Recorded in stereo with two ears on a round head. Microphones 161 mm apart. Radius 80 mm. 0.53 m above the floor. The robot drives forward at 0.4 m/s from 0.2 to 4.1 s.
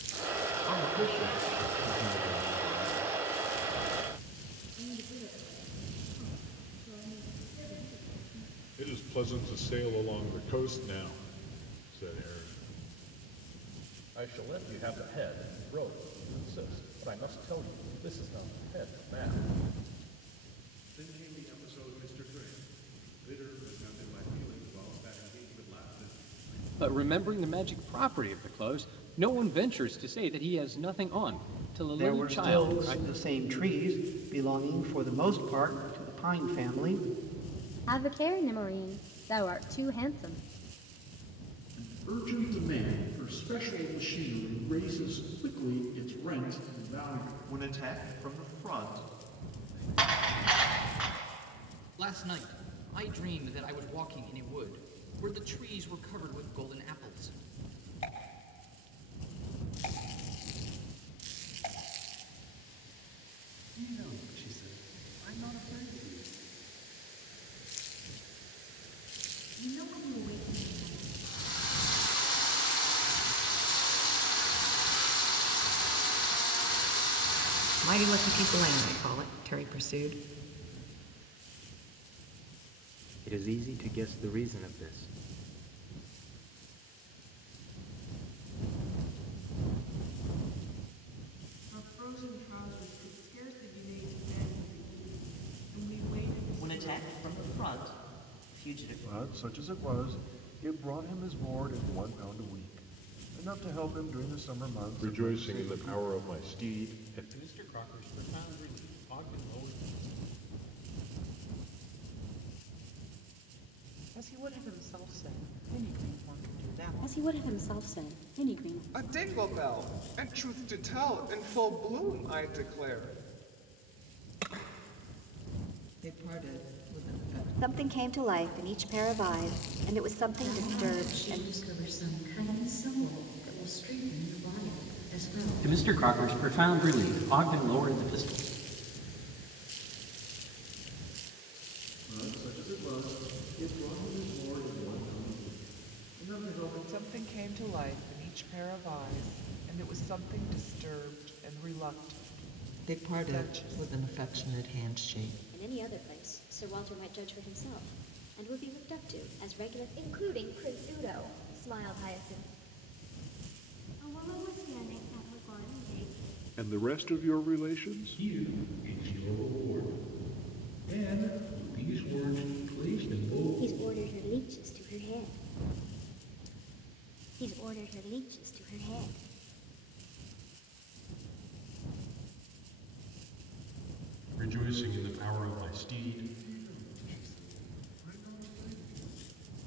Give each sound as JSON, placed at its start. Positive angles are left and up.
{"t": 0.7, "sound": "a man speaking", "side_deg": 0, "distance_m": 6.0}
{"t": 4.8, "sound": "a woman speaking", "side_deg": -15, "distance_m": 6.0}
{"t": 8.8, "sound": "a man speaking", "side_deg": 45, "distance_m": 1.9}
{"t": 14.2, "sound": "a man speaking", "side_deg": -65, "distance_m": 2.5}
{"t": 20.9, "sound": "a man speaking", "side_deg": 0, "distance_m": 8.5}
{"t": 26.8, "sound": "a man speaking", "side_deg": -30, "distance_m": 0.7}
{"t": 32.0, "sound": "a man speaking", "side_deg": -50, "distance_m": 2.5}
{"t": 37.9, "sound": "a woman speaking", "side_deg": 20, "distance_m": 0.7}
{"t": 41.7, "sound": "a man speaking", "side_deg": 30, "distance_m": 7.5}
{"t": 47.5, "sound": "a man speaking", "side_deg": -20, "distance_m": 5.5}
{"t": 50.0, "sound": "dishes clattering", "side_deg": -5, "distance_m": 4.5}
{"t": 52.0, "sound": "a man speaking", "side_deg": -50, "distance_m": 1.6}
{"t": 58.0, "sound": "a pop", "side_deg": 35, "distance_m": 3.5}
{"t": 63.8, "sound": "a man speaking", "side_deg": -70, "distance_m": 4.0}
{"t": 69.6, "sound": "a woman speaking", "side_deg": 70, "distance_m": 4.5}
{"t": 71.2, "sound": "a drill", "side_deg": 25, "distance_m": 6.0}
{"t": 77.8, "sound": "a woman speaking", "side_deg": -50, "distance_m": 1.8}
{"t": 83.3, "sound": "a man speaking", "side_deg": -10, "distance_m": 0.8}
{"t": 91.7, "sound": "a woman speaking", "side_deg": 70, "distance_m": 5.0}
{"t": 96.6, "sound": "a man speaking", "side_deg": 30, "distance_m": 4.0}
{"t": 99.0, "sound": "a man speaking", "side_deg": -10, "distance_m": 1.2}
{"t": 105.0, "sound": "a man speaking", "side_deg": -5, "distance_m": 1.3}
{"t": 107.3, "sound": "a man speaking", "side_deg": 45, "distance_m": 1.4}
{"t": 114.2, "sound": "a woman speaking", "side_deg": -50, "distance_m": 1.7}
{"t": 117.0, "sound": "a woman speaking", "side_deg": 30, "distance_m": 1.0}
{"t": 118.9, "sound": "a woman speaking", "side_deg": -60, "distance_m": 1.8}
{"t": 124.4, "sound": "chopping", "side_deg": -40, "distance_m": 6.5}
{"t": 126.0, "sound": "a woman speaking", "side_deg": -35, "distance_m": 5.0}
{"t": 127.6, "sound": "a woman speaking", "side_deg": -45, "distance_m": 1.5}
{"t": 130.4, "sound": "a woman speaking", "side_deg": 55, "distance_m": 8.0}
{"t": 135.6, "sound": "a man speaking", "side_deg": -20, "distance_m": 4.0}
{"t": 142.1, "sound": "a man speaking", "side_deg": 25, "distance_m": 8.5}
{"t": 146.9, "sound": "a woman speaking", "side_deg": -45, "distance_m": 2.0}
{"t": 152.9, "sound": "a woman speaking", "side_deg": -45, "distance_m": 1.8}
{"t": 155.5, "sound": "a woman speaking", "side_deg": 35, "distance_m": 1.1}
{"t": 160.0, "sound": "a woman speaking", "side_deg": -40, "distance_m": 1.4}
{"t": 164.0, "sound": "a woman speaking", "side_deg": 10, "distance_m": 5.0}
{"t": 166.6, "sound": "a man speaking", "side_deg": 10, "distance_m": 0.6}
{"t": 168.2, "sound": "a man speaking", "side_deg": 55, "distance_m": 9.0}
{"t": 173.6, "sound": "a woman speaking", "side_deg": 45, "distance_m": 0.9}
{"t": 177.4, "sound": "a woman speaking", "side_deg": 10, "distance_m": 1.1}
{"t": 184.4, "sound": "a man speaking", "side_deg": -70, "distance_m": 3.5}
{"t": 186.4, "sound": "a man speaking", "side_deg": 55, "distance_m": 4.0}